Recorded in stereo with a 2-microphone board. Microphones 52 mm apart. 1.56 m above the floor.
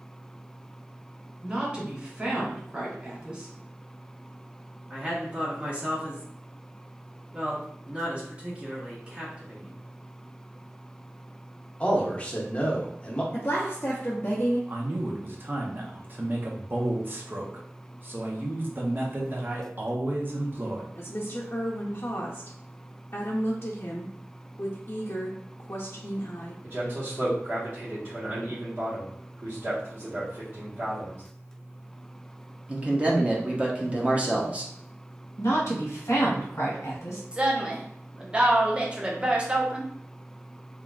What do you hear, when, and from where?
1.4 s a woman speaking: 20° right (ahead or behind), 1.2 m
4.9 s a woman speaking: 25° right (ahead or behind), 1.0 m
11.8 s a man speaking: 25° left (ahead or behind), 0.7 m
13.3 s a woman speaking: 40° left (ahead or behind), 0.6 m
14.7 s a man speaking: 40° right (ahead or behind), 0.7 m
20.9 s a woman speaking: 65° left (ahead or behind), 0.5 m
26.6 s a man speaking: 50° right (ahead or behind), 1.1 m
32.7 s a man speaking: 25° right (ahead or behind), 0.6 m
35.4 s a woman speaking: 80° left, 1.0 m
37.3 s a woman speaking: 20° right (ahead or behind), 0.6 m